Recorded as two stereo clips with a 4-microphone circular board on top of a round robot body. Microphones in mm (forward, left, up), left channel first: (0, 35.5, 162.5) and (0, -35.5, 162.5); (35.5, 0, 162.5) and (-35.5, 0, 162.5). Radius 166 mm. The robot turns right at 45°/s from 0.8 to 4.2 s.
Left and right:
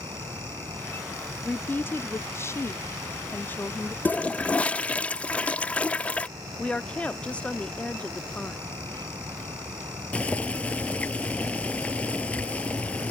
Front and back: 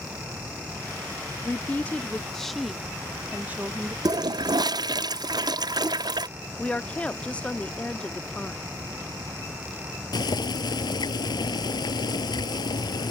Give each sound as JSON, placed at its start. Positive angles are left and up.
{"t": 1.4, "sound": "a woman speaking", "azimuth_deg": 40}
{"t": 4.0, "sound": "a toilet flushing", "azimuth_deg": 155}
{"t": 6.6, "sound": "a woman speaking", "azimuth_deg": 45}
{"t": 10.1, "sound": "boiling", "azimuth_deg": 15}